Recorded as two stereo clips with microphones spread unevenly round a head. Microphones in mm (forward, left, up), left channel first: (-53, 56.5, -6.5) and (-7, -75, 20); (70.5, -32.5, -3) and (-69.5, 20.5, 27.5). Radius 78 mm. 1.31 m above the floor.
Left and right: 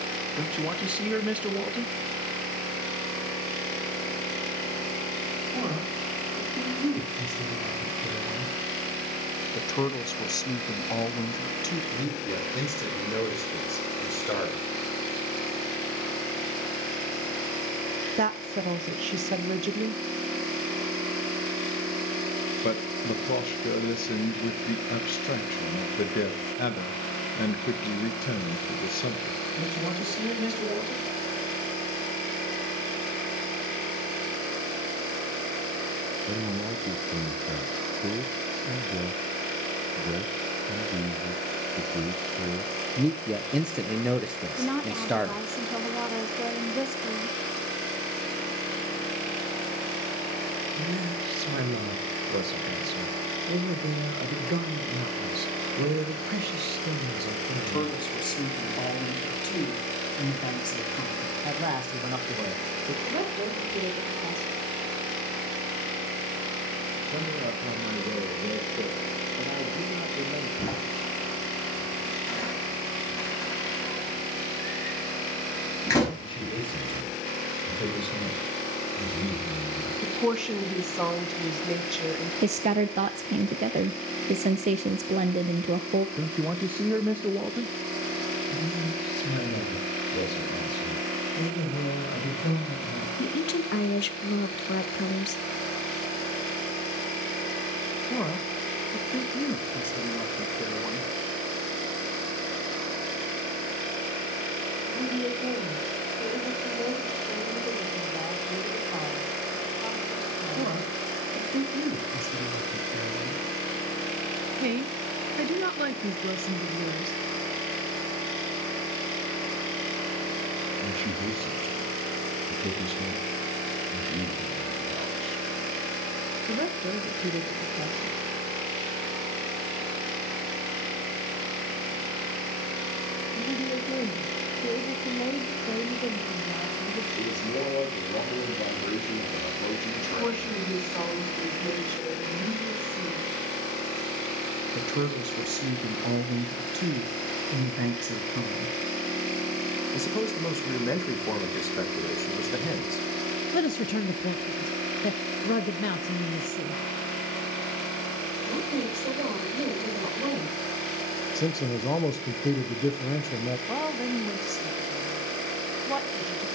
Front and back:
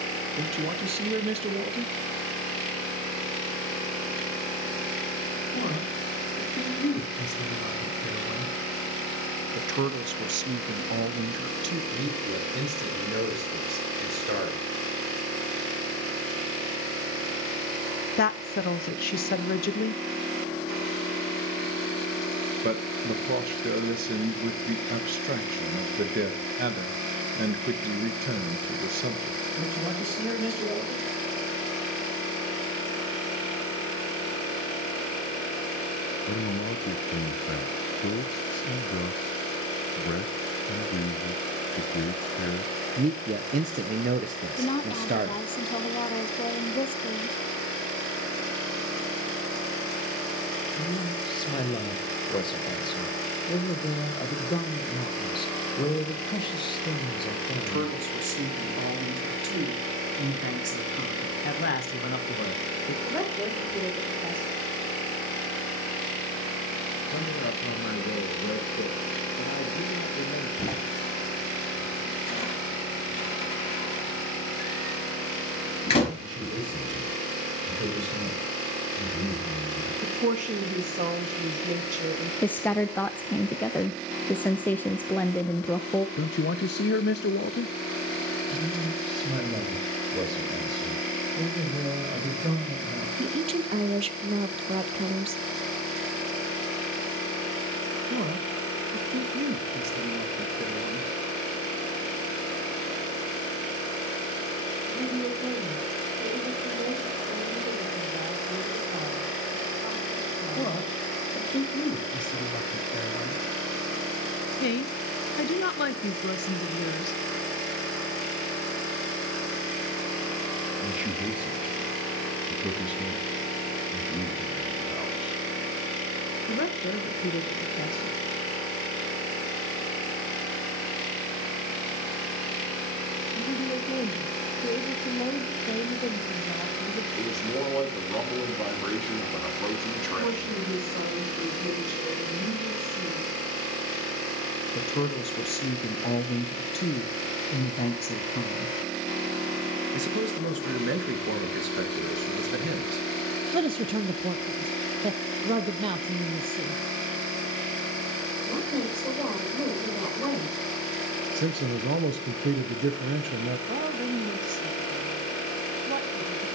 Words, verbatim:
Don't you want to see her, Mister Walter? Well, what do you mean, Mister Walter? The turtles were sleeping all winter. Chief Leaflet instantly noticed this and started. That settles it, she said rigidly. But Laploshka listened with the abstraction of the deaf adder and quickly returned to the subject. Don't you want to see her, Mister Walter? Animal between her ghosts and ghosts, breath and breezes, the great spirit. Nithya instantly noticed this Do not and started. Ice until the water is boiling briskly. Yes, my love, was her answer. Over there are the Ganga mountains, where the precious stones are found. The turtles were sleeping all winter, too, in the banks of the pond. At last he went up to her. What does appear to pass? Somewhere upon my way, well put, but I do not remember. She listened to him and took his hand and drew him in deeper. Proportioned his song to his nature, and his scattered thoughts came together. His sensations blended into a whole. Don't you want to see her, Mister Walter? Yes, my love, was her answer. Over there are the Ganga mountains. The ancient Irish loved bright colors. Cora, what think you? Asked the reluctant fair one. On the occasion, she either too late or too eager to converse over the fire, Cora, what think you? Asked the reluctant fair one. Kay, I do not like these lessons of yours. And she hastened to him and took his hand and drew him into the palace. Director, repeated the professor. On the occasion, she able to load the train of Impunjab with a... It was more like the rumble and vibration of an approaching train. Proportioned his song to his nature and knew his sea. The turtles were sleeping all winter, too, in the banks of the pond. I suppose the most rudimentary form of his speculation was the hens. Let us return to Portland, that rugged mountain in the sea. What makes the water move in that way? Simpson has almost completed the differential method. Well, then he went to sleep again. What did you do?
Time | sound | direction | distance
0.4 | a man speaking | 150° right | 1.5 m
5.5 | a man speaking | straight ahead | 3 m
9.5 | a woman speaking | 165° left | 0.6 m
11.9 | a man speaking | straight behind | 4 m
18.2 | a woman speaking | 20° right | 0.5 m
22.6 | a man speaking | 125° left | 1.2 m
29.6 | a man speaking | 125° right | 7.5 m
36.3 | a man speaking | 5° right | 0.5 m
43.0 | a man speaking | 160° right | 0.7 m
44.6 | a woman speaking | 20° left | 0.8 m
50.8 | a man speaking | 75° right | 1.3 m
57.5 | a woman speaking | 165° left | 3.5 m
61.4 | a man speaking | 5° right | 1.5 m
63.0 | a woman speaking | 125° right | 4 m
67.1 | a man speaking | 25° right | 1.1 m
70.6 | a door slam | 35° left | 5.5 m
76.1 | a man speaking | 165° left | 4.5 m
80.0 | a woman speaking | 155° right | 2.0 m
82.4 | a woman speaking | 105° right | 0.5 m
86.2 | a man speaking | 5° left | 0.5 m
88.5 | a man speaking | 95° left | 5 m
93.2 | a woman speaking | 105° left | 0.9 m
98.1 | a man speaking | 175° right | 1.5 m
104.8 | a woman speaking | 160° right | 4.5 m
110.6 | a man speaking | 80° right | 2.5 m
114.6 | a woman speaking | 40° right | 0.8 m
120.8 | a man speaking | 120° right | 1.6 m
126.5 | a woman speaking | 20° right | 1.6 m
133.3 | a woman speaking | 45° left | 2.5 m
137.2 | a man speaking | 65° left | 3 m
140.0 | a woman speaking | 170° right | 6 m
144.7 | a woman speaking | 65° right | 1.1 m
149.9 | a man speaking | 175° left | 1.7 m
153.5 | a man speaking | 100° left | 0.7 m
158.4 | a woman speaking | 120° right | 6 m
161.3 | a man speaking | 170° left | 0.9 m
163.7 | a woman speaking | 160° right | 1.7 m